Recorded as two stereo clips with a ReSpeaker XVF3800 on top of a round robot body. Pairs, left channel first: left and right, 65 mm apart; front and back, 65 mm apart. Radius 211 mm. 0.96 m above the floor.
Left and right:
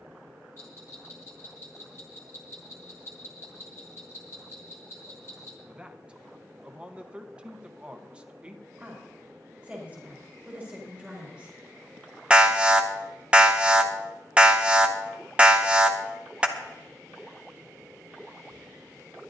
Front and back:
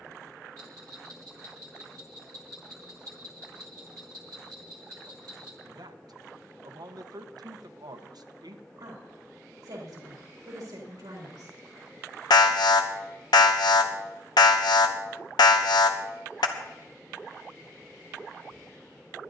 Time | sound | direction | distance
0.6 | a bell | 145° left | 1.2 m
5.6 | a man speaking | 165° right | 1.1 m
8.8 | a woman speaking | 155° right | 3 m
12.3 | an alarm | 15° right | 0.9 m